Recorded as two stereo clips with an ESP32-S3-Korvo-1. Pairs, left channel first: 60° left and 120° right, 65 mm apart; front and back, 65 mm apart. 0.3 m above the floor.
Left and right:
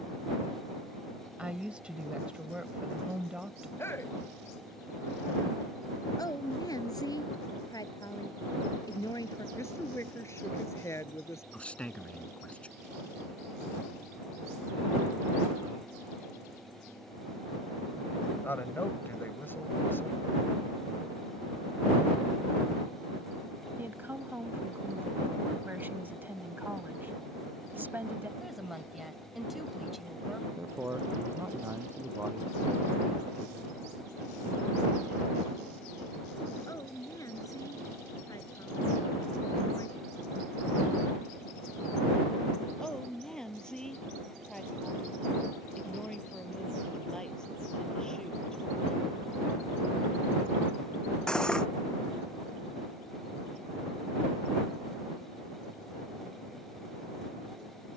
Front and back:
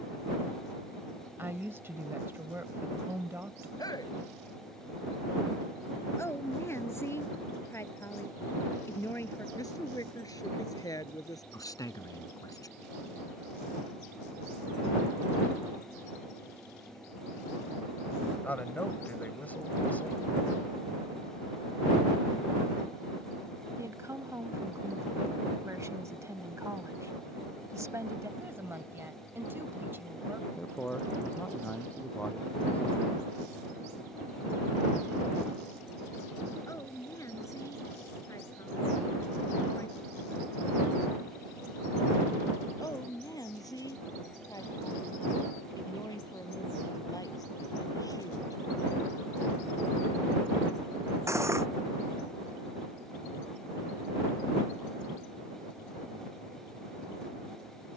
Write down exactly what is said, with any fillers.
I used to do extra work for the home doctor. Oh, Nancy, cried Polly, ignoring her. Mister Wicker shook his head with a staggering question. Not a note, do they whistle, whistle? He had come home from Cleveland, where she was attending college, to spend a day. There's a month yet, and two bleaching will work. Therefore, it is not done to the body. Oh, Nancy, cried Polly. Oh, Nancy, cried Polly, ignoring for a moment the lights behind the shoe.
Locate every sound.
1.4 s a woman speaking: straight behind
3.8 s a man speaking: 10° left
6.2 s a woman speaking: 45° left
9.6 s a woman speaking: 15° left
11.5 s a man speaking: 10° right
18.4 s a man speaking: 45° left
23.8 s a woman speaking: 170° right
28.4 s a woman speaking: 155° left
30.6 s a man speaking: 70° right
36.7 s a woman speaking: 35° left
42.8 s a woman speaking: 20° right
51.3 s cutlery clinking: 140° left